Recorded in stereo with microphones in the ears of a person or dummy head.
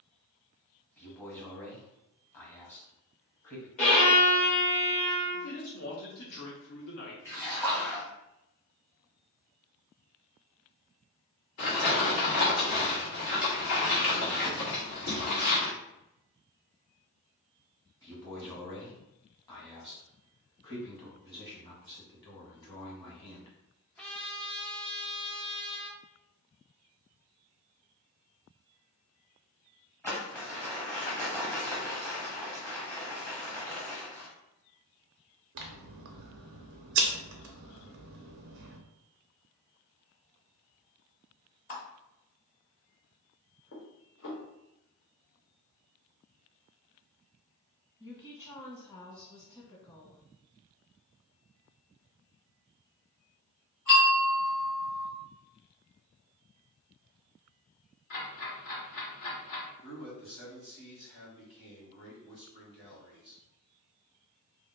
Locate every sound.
1.0 s a man speaking: 10° left (ahead or behind), 0.9 m
3.8 s a violin: 40° left (ahead or behind), 1.5 m
5.3 s a man speaking: 55° left (ahead or behind), 1.0 m
7.2 s a splash: 15° left (ahead or behind), 1.1 m
11.6 s crumpling: 50° left (ahead or behind), 1.6 m
18.0 s a man speaking: 20° left (ahead or behind), 1.3 m
24.0 s a trumpet: 5° left (ahead or behind), 0.6 m
30.0 s crumpling: 10° left (ahead or behind), 0.9 m
35.5 s scissors: 60° right (ahead or behind), 0.5 m
41.7 s a clap: 50° left (ahead or behind), 1.0 m
43.7 s dishes clattering: 55° left (ahead or behind), 1.3 m
48.0 s a woman speaking: 15° left (ahead or behind), 1.2 m
53.9 s a bell: 40° left (ahead or behind), 2.0 m
58.1 s ticking: 70° left (ahead or behind), 1.6 m
59.8 s a man speaking: 30° left (ahead or behind), 1.5 m